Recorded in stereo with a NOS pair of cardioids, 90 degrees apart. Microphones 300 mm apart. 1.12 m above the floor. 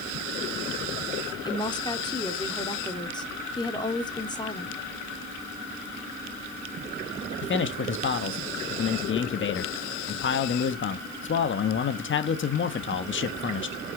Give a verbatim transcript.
In Moscow too, as we heard afterwards, he had always been silent. He finished with his bottles, put them into the incubator, and piled into his bunk, swallowing one of the tablets of Morphital the ship furnished,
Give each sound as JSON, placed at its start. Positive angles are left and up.
{"t": 1.4, "sound": "a woman speaking", "azimuth_deg": 15, "distance_m": 2.5}
{"t": 7.4, "sound": "a man speaking", "azimuth_deg": 35, "distance_m": 1.4}